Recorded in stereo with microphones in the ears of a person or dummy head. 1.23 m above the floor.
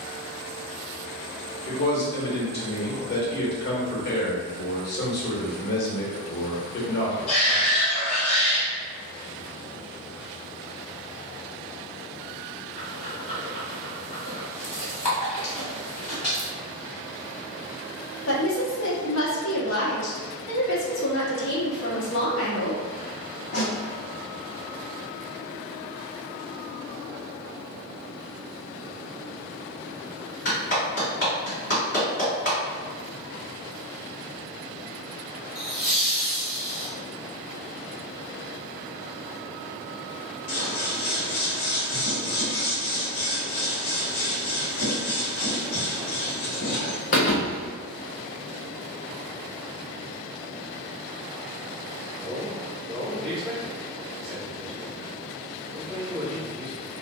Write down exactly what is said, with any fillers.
It was evident to me that he had come prepared for some sort of mesmic or hypnotic. But Missus Smith must be obliged, and the business will not detain you for us long, I hope.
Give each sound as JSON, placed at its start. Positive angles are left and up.
{"t": 1.6, "sound": "a man speaking", "side_deg": 60, "distance_m": 1.1}
{"t": 7.3, "sound": "a shout", "side_deg": 85, "distance_m": 1.1}
{"t": 12.8, "sound": "breathing", "side_deg": 35, "distance_m": 1.3}
{"t": 18.3, "sound": "a woman speaking", "side_deg": 75, "distance_m": 0.9}
{"t": 23.5, "sound": "a snare drum", "side_deg": 65, "distance_m": 1.0}
{"t": 30.4, "sound": "a clap", "side_deg": 60, "distance_m": 1.8}
{"t": 35.5, "sound": "laughter", "side_deg": 60, "distance_m": 1.8}
{"t": 40.5, "sound": "scissors", "side_deg": 80, "distance_m": 1.1}
{"t": 47.1, "sound": "a thud", "side_deg": 35, "distance_m": 0.5}
{"t": 52.2, "sound": "a man speaking", "side_deg": 5, "distance_m": 1.3}